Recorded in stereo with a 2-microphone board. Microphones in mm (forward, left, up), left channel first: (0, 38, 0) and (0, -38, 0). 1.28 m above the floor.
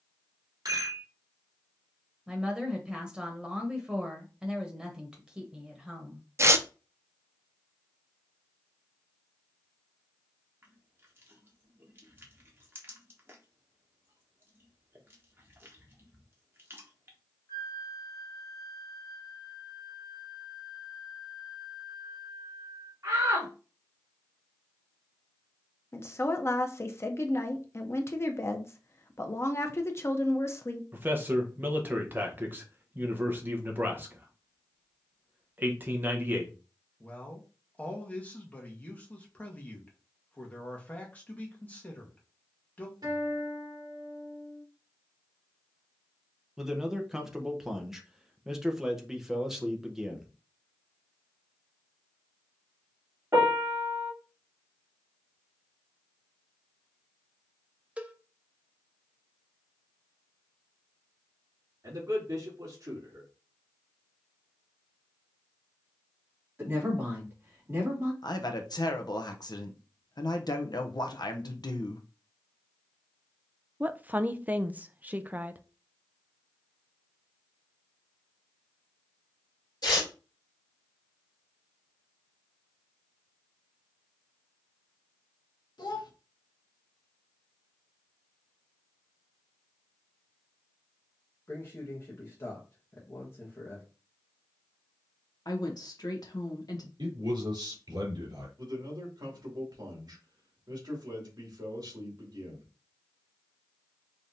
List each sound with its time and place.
0.7 s a rattle: 55° right (ahead or behind), 3 m
2.3 s a woman speaking: 10° right (ahead or behind), 0.9 m
6.4 s tearing paper: 35° right (ahead or behind), 0.5 m
10.6 s crushing: 30° right (ahead or behind), 1.4 m
17.5 s a flute: 60° left (ahead or behind), 1.2 m
23.0 s a shout: 45° right (ahead or behind), 1.0 m
25.9 s a woman speaking: 35° left (ahead or behind), 0.9 m
30.9 s a man speaking: 25° right (ahead or behind), 1.2 m
37.0 s a man speaking: 20° left (ahead or behind), 1.5 m
43.0 s a guitar: 55° right (ahead or behind), 3 m
46.6 s a man speaking: 5° right (ahead or behind), 1.0 m
53.3 s a piano: 30° right (ahead or behind), 3.5 m
58.0 s a cowbell: 20° right (ahead or behind), 0.7 m
61.8 s a man speaking: 45° right (ahead or behind), 3 m
66.6 s a woman speaking: 30° right (ahead or behind), 3 m
68.2 s a man speaking: 65° left (ahead or behind), 0.9 m
73.8 s a woman speaking: 20° right (ahead or behind), 0.5 m
79.8 s tearing paper: 65° left (ahead or behind), 2.5 m
85.8 s a child speaking: 70° left (ahead or behind), 1.2 m
91.5 s a man speaking: 35° left (ahead or behind), 1.5 m
95.5 s a woman speaking: 60° left (ahead or behind), 1.3 m
97.0 s a man speaking: 70° right (ahead or behind), 3.5 m
98.6 s a man speaking: 60° right (ahead or behind), 2.5 m